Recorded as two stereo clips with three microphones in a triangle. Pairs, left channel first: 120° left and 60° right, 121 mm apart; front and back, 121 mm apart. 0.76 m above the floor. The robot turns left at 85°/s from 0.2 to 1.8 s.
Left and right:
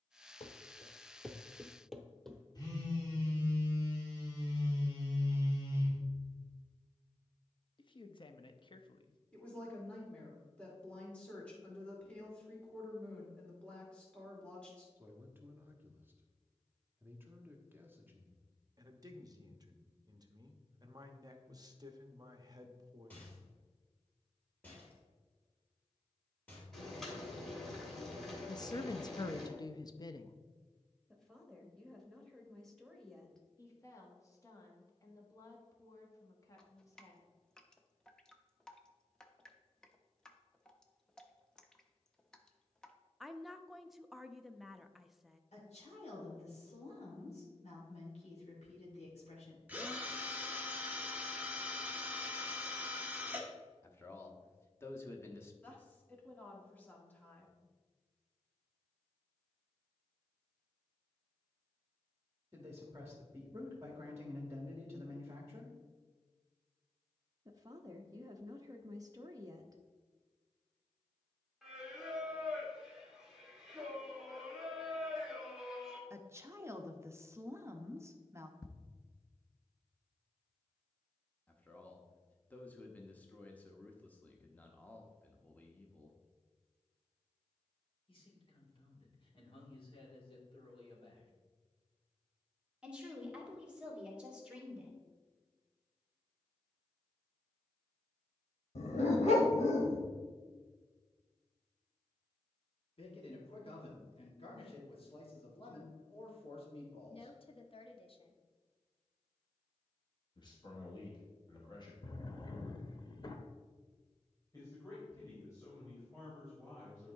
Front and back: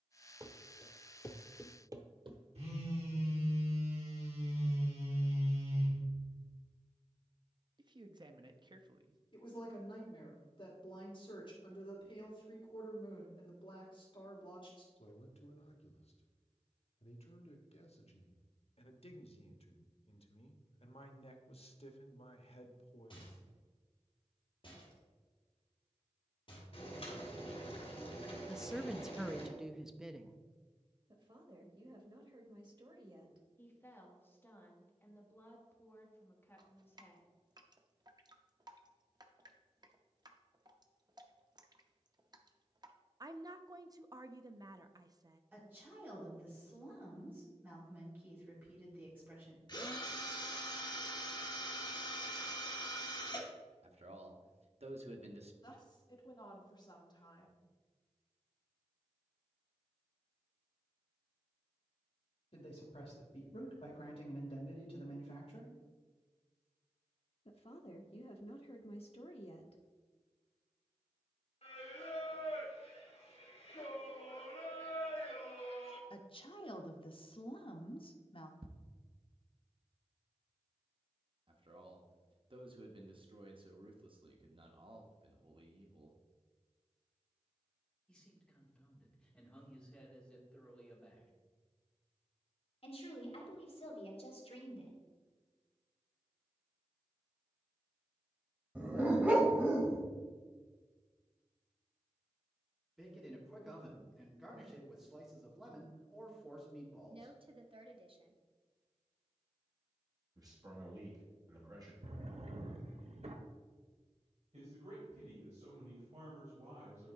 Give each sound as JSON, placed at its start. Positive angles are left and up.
{"t": 0.4, "sound": "running footsteps", "azimuth_deg": 120, "distance_m": 1.4}
{"t": 2.5, "sound": "a phone buzzing", "azimuth_deg": 170, "distance_m": 2.5}
{"t": 7.8, "sound": "a man speaking", "azimuth_deg": 145, "distance_m": 0.6}
{"t": 9.3, "sound": "a woman speaking", "azimuth_deg": 40, "distance_m": 2.5}
{"t": 15.0, "sound": "a man speaking", "azimuth_deg": 10, "distance_m": 1.2}
{"t": 18.8, "sound": "a man speaking", "azimuth_deg": -10, "distance_m": 0.9}
{"t": 23.1, "sound": "a rattle", "azimuth_deg": 45, "distance_m": 3.0}
{"t": 26.7, "sound": "boiling", "azimuth_deg": 35, "distance_m": 2.5}
{"t": 28.5, "sound": "a woman speaking", "azimuth_deg": 100, "distance_m": 0.5}
{"t": 31.1, "sound": "a woman speaking", "azimuth_deg": -155, "distance_m": 1.4}
{"t": 33.6, "sound": "a woman speaking", "azimuth_deg": 65, "distance_m": 1.5}
{"t": 36.6, "sound": "dripping", "azimuth_deg": -160, "distance_m": 0.7}
{"t": 43.2, "sound": "a woman speaking", "azimuth_deg": -150, "distance_m": 0.5}
{"t": 45.5, "sound": "a woman speaking", "azimuth_deg": 110, "distance_m": 3.0}
{"t": 49.7, "sound": "a drill", "azimuth_deg": 10, "distance_m": 1.0}
{"t": 53.8, "sound": "a man speaking", "azimuth_deg": -175, "distance_m": 1.1}
{"t": 55.6, "sound": "a woman speaking", "azimuth_deg": 45, "distance_m": 1.7}
{"t": 62.5, "sound": "a man speaking", "azimuth_deg": 5, "distance_m": 1.6}
{"t": 67.5, "sound": "a woman speaking", "azimuth_deg": -5, "distance_m": 0.7}
{"t": 71.6, "sound": "singing", "azimuth_deg": 25, "distance_m": 1.7}
{"t": 76.1, "sound": "a woman speaking", "azimuth_deg": 0, "distance_m": 0.8}
{"t": 78.6, "sound": "ticking", "azimuth_deg": 175, "distance_m": 0.7}
{"t": 81.5, "sound": "a man speaking", "azimuth_deg": -170, "distance_m": 0.9}
{"t": 88.1, "sound": "a man speaking", "azimuth_deg": 85, "distance_m": 2.5}
{"t": 92.8, "sound": "a woman speaking", "azimuth_deg": 20, "distance_m": 2.0}
{"t": 98.8, "sound": "a dog barking", "azimuth_deg": 105, "distance_m": 1.6}
{"t": 103.0, "sound": "a man speaking", "azimuth_deg": 95, "distance_m": 2.0}
{"t": 107.1, "sound": "a woman speaking", "azimuth_deg": 150, "distance_m": 1.0}
{"t": 110.3, "sound": "a man speaking", "azimuth_deg": 140, "distance_m": 1.4}
{"t": 112.0, "sound": "a drawer", "azimuth_deg": 170, "distance_m": 0.9}
{"t": 114.5, "sound": "a man speaking", "azimuth_deg": 180, "distance_m": 3.5}